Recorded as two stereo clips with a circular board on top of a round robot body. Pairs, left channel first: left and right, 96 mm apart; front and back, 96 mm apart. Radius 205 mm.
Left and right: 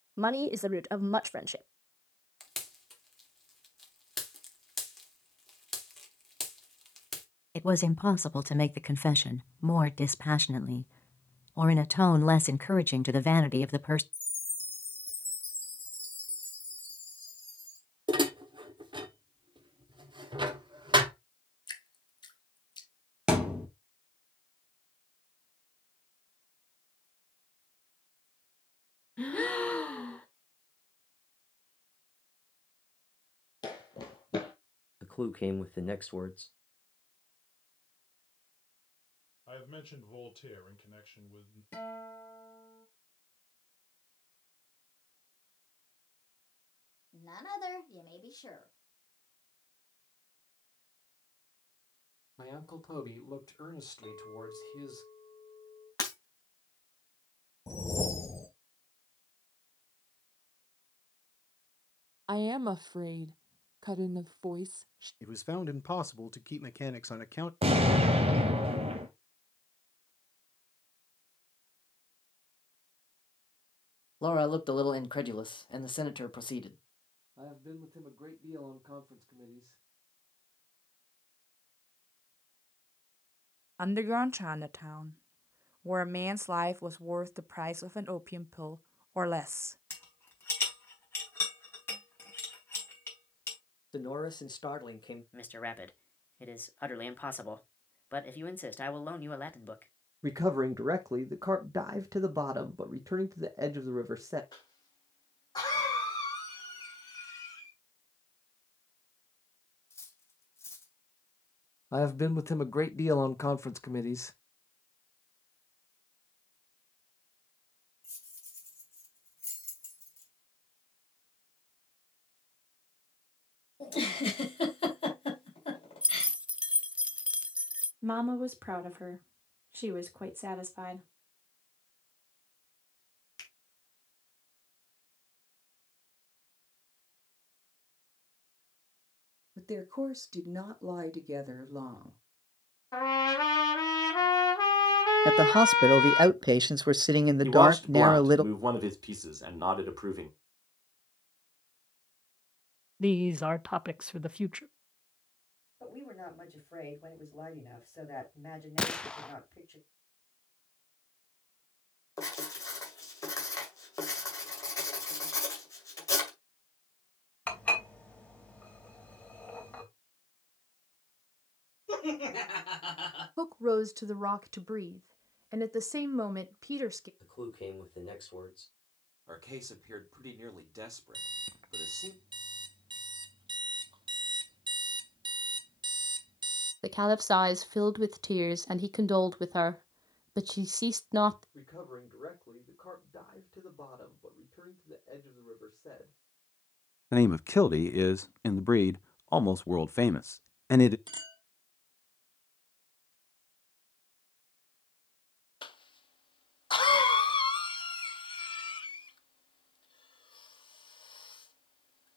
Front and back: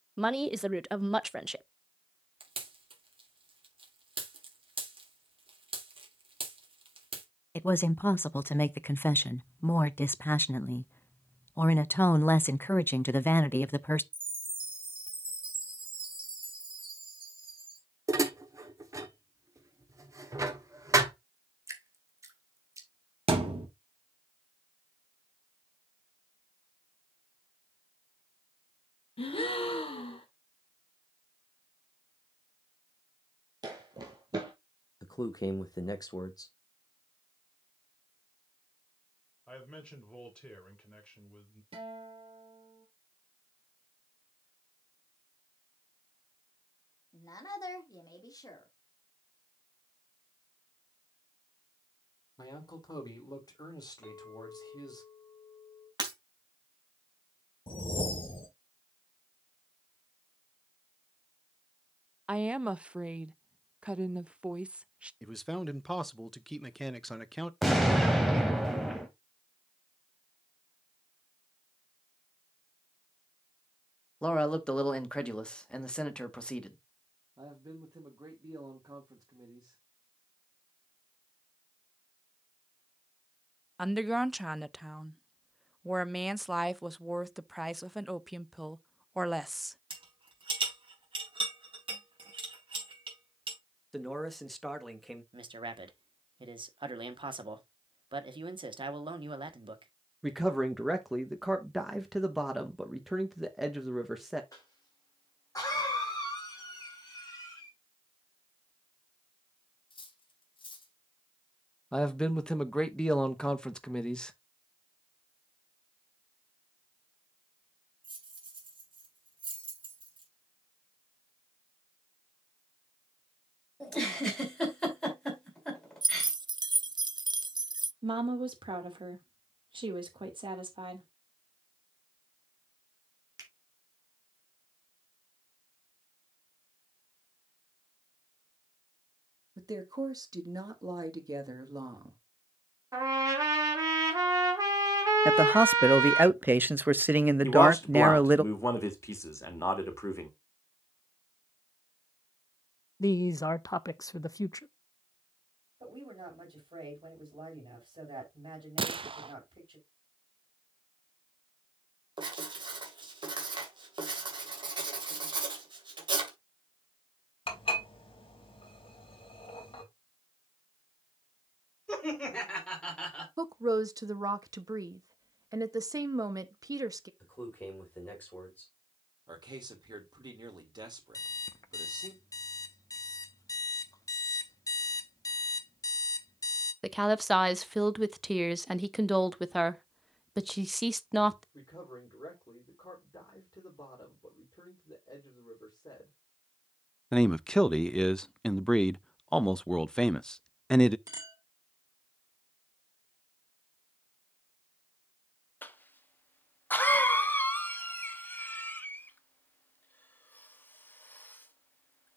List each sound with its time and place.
0.2 s a woman speaking: 100° right, 0.6 m
2.4 s a pop: 175° left, 3 m
7.5 s a woman speaking: 45° left, 0.6 m
14.1 s a chime: 160° left, 3.5 m
18.1 s dishes clattering: 125° right, 1.4 m
21.7 s dripping: 125° left, 1.7 m
23.3 s a thud: 170° right, 3 m
29.2 s a gasp: 10° left, 1.6 m
33.6 s footsteps: 135° left, 1.2 m
35.0 s a man speaking: 20° left, 1.1 m
39.5 s a man speaking: 80° left, 3.5 m
41.7 s a guitar: 155° left, 3 m
47.1 s a woman speaking: 45° left, 2.5 m
52.4 s a man speaking: 45° left, 3 m
54.0 s a clink: 70° left, 3.5 m
56.0 s breaking glass: 140° left, 3 m
57.7 s a whoosh: 30° left, 0.6 m
62.3 s a woman speaking: 105° right, 0.7 m
65.2 s a man speaking: 85° left, 0.8 m
67.6 s an explosion: 90° right, 0.8 m
74.2 s a man speaking: 80° left, 1.6 m
77.4 s a man speaking: 130° right, 2 m
83.8 s a woman speaking: 90° right, 0.7 m
89.9 s a rattle: 155° left, 4 m
93.9 s a man speaking: 90° left, 1.6 m
95.3 s a man speaking: 160° left, 1.6 m
100.2 s a man speaking: 95° right, 1.2 m
104.5 s a cough: 55° left, 2.5 m
109.9 s cutlery clinking: 25° left, 1.9 m
111.9 s a man speaking: 75° left, 1.2 m
118.0 s keys jangling: 150° left, 4 m
123.8 s a giggle: 85° left, 4.5 m
126.0 s keys jangling: 165° right, 0.5 m
128.0 s a woman speaking: 155° right, 2.5 m
133.4 s a finger snap: 130° left, 3 m
139.6 s a woman speaking: 140° right, 2.0 m
142.9 s a trumpet: 130° left, 3 m
145.2 s a man speaking: 115° right, 0.7 m
147.4 s a man speaking: 55° right, 2 m
153.0 s a woman speaking: 20° right, 0.7 m
155.8 s a woman speaking: 155° left, 5 m
158.8 s a gunshot: 170° left, 0.5 m
162.2 s writing: 145° left, 2.5 m
167.5 s dishes clattering: 15° left, 3 m
171.9 s laughter: 80° left, 4.5 m
173.4 s a woman speaking: 140° right, 1.1 m
177.2 s a man speaking: 70° left, 4.5 m
179.3 s a man speaking: 140° right, 2.5 m
181.1 s an alarm clock: 55° right, 0.6 m
186.8 s a woman speaking: 90° right, 1.0 m
191.5 s a man speaking: 50° left, 3.5 m
197.1 s a man speaking: 75° left, 0.5 m
201.1 s a clink: 125° right, 3 m
205.6 s a cough: 70° left, 1.2 m